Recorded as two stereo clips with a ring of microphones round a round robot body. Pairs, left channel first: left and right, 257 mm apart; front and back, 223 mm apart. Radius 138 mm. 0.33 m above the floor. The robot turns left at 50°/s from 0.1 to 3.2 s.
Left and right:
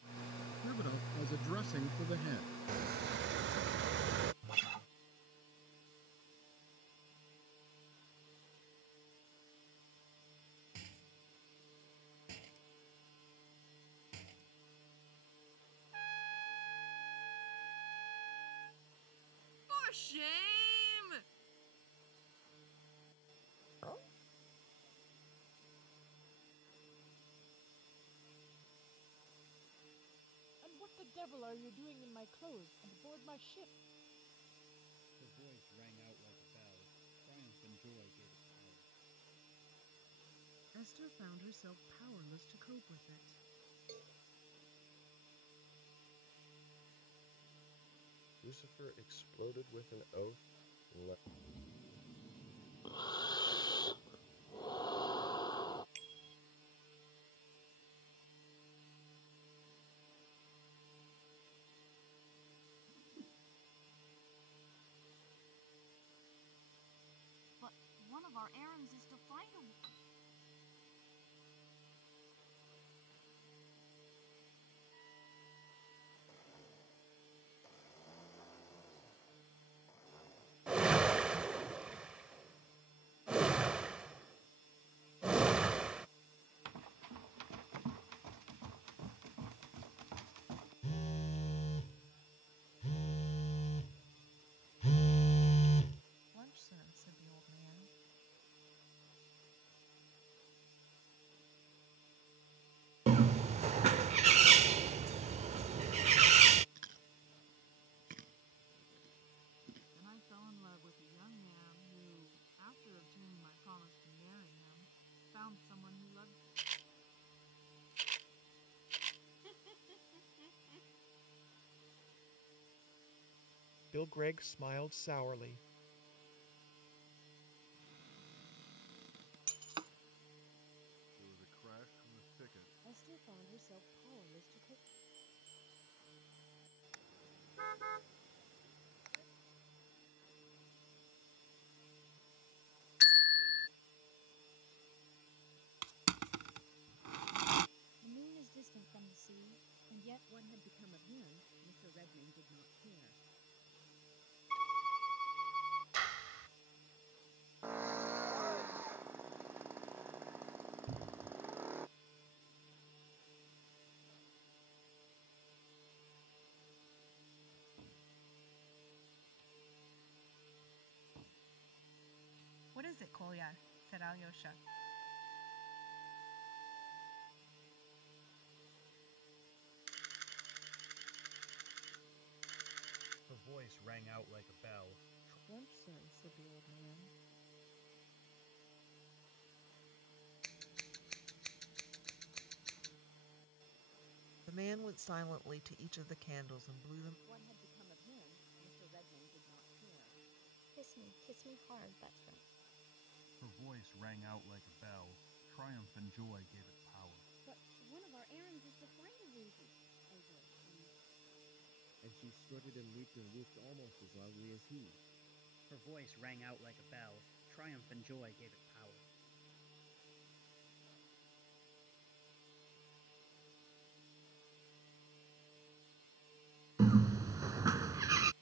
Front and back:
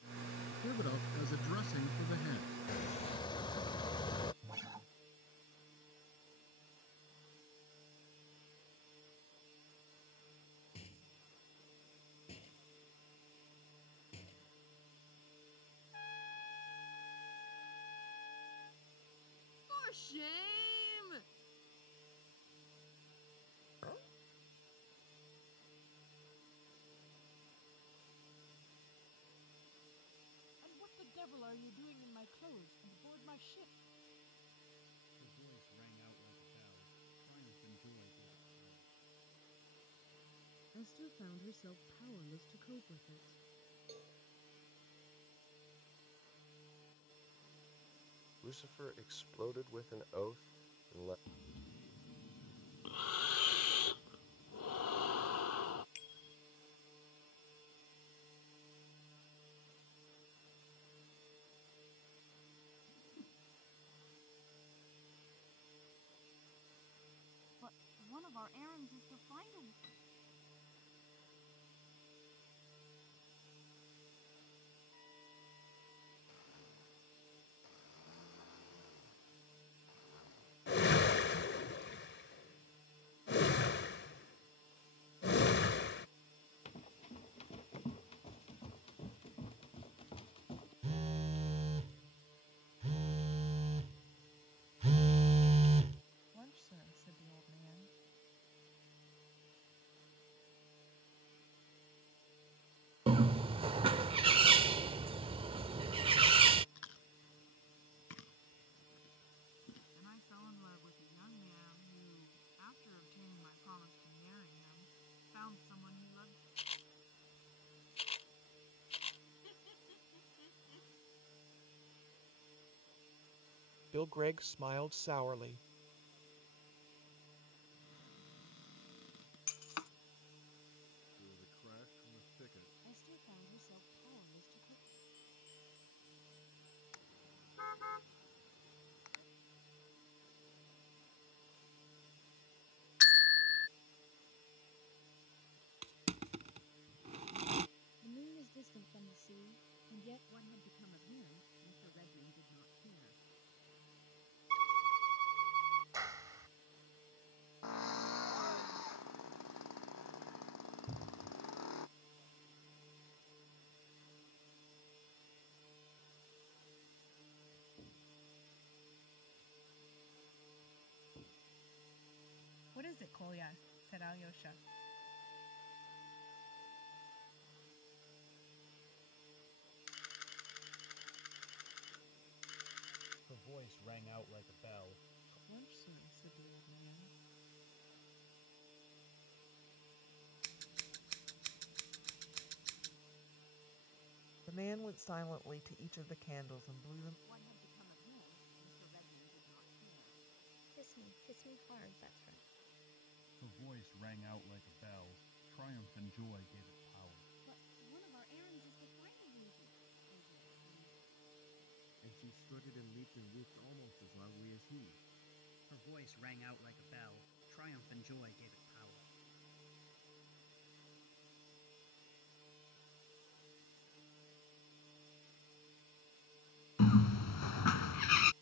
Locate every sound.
0.6 s a man speaking: 55° left; by 2.5 s 40° right
2.7 s a squeak: 40° right; by 4.3 s 65° right
4.4 s a guitar: 105° right
10.8 s a rattle: 70° right
15.9 s a trumpet: 55° right
19.7 s a shout: 75° right
23.8 s a clink: 15° left
30.6 s a woman speaking: 5° left
35.2 s a man speaking: 25° right
40.7 s a woman speaking: 75° right
43.9 s a cowbell: 130° right
48.4 s a man speaking: 90° left
51.3 s breathing: 15° left
56.0 s a bicycle bell: 25° right
62.9 s a whoosh: 30° right
67.6 s a woman speaking: 95° right
69.8 s a piano: 60° right
74.9 s a trumpet: 40° right
76.3 s a blender: 10° left
80.7 s a whoosh: 5° right
86.7 s running footsteps: 70° right
90.8 s a phone buzzing: 135° left
96.3 s a woman speaking: 90° right
103.1 s a bird: 135° right
106.8 s chewing: 30° right
110.0 s a woman speaking: 15° right
116.6 s a camera shutter: 50° right
119.4 s laughter: 5° right
123.9 s a man speaking: 130° left
127.7 s a cupboard door: 40° right
129.5 s breaking glass: 15° right
131.2 s a man speaking: 50° right
132.8 s a woman speaking: 15° right
134.9 s a bell: 55° right
136.9 s a car horn: 40° right
143.0 s a bell: 35° left
145.8 s crushing: 115° right
148.0 s a woman speaking: 65° right
150.3 s a woman speaking: 35° right
154.5 s a violin: straight behind
155.9 s a clap: 105° right
157.6 s a drill: 5° right
160.9 s a cupboard door: 85° right
167.5 s a cupboard door: 65° right
172.8 s a woman speaking: 55° right
174.7 s a trumpet: 65° right
179.9 s a camera shutter: 40° right
183.3 s a man speaking: 60° right
185.5 s a woman speaking: 10° left
190.4 s scissors: straight behind
194.5 s a woman speaking: 80° right
197.3 s a woman speaking: 30° right
200.8 s a woman speaking: 35° right
203.4 s a man speaking: 50° right
207.5 s a woman speaking: 5° right
212.0 s a man speaking: 25° right
215.7 s a man speaking: 5° right
226.8 s a bird: 10° right